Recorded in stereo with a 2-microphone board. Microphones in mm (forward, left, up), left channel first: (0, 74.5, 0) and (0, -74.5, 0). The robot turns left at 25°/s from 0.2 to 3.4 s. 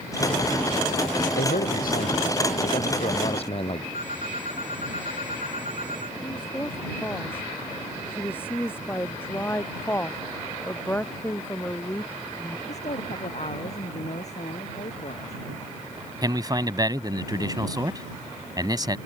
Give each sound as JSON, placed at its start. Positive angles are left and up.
{"t": 1.4, "sound": "a man speaking", "azimuth_deg": 95}
{"t": 3.9, "sound": "a phone ringing", "side_deg": 70}
{"t": 6.2, "sound": "a woman speaking", "side_deg": 15}
{"t": 12.7, "sound": "a woman speaking", "side_deg": 50}
{"t": 16.2, "sound": "a man speaking", "side_deg": -30}